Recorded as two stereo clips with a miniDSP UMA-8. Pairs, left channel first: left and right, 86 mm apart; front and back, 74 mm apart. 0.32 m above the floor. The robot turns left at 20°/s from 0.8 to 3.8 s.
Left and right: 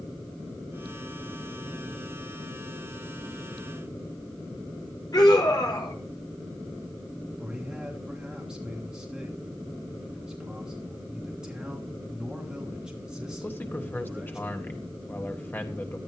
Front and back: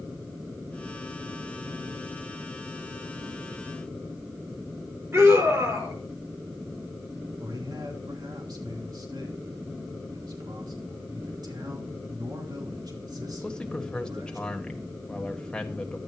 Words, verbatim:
Or he had perhaps made a mistake. It was possible neither town nor village existed. Lucy prefers the charming, while our friend the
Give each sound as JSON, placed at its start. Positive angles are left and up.
{"t": 5.1, "sound": "a scream", "azimuth_deg": 125, "distance_m": 6.5}
{"t": 7.4, "sound": "a man speaking", "azimuth_deg": -170, "distance_m": 3.0}
{"t": 13.4, "sound": "a man speaking", "azimuth_deg": 60, "distance_m": 1.6}